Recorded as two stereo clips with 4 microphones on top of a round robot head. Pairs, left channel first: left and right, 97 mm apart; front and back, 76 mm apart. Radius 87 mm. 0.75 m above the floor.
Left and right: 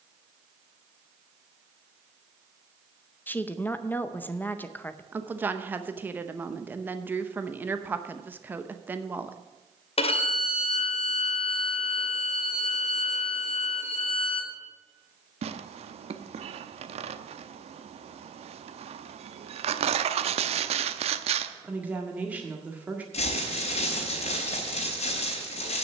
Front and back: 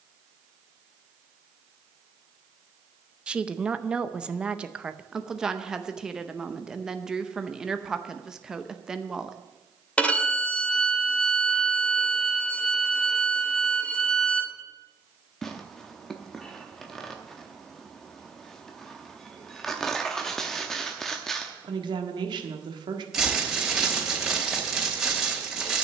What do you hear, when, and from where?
3.3 s a woman speaking: 125° left, 0.7 m
5.1 s a woman speaking: 110° right, 0.9 m
10.0 s a violin: 75° left, 2.5 m
15.4 s tearing paper: 85° right, 0.7 m
21.6 s a woman speaking: 165° right, 1.6 m
23.1 s crumpling: 100° left, 3.5 m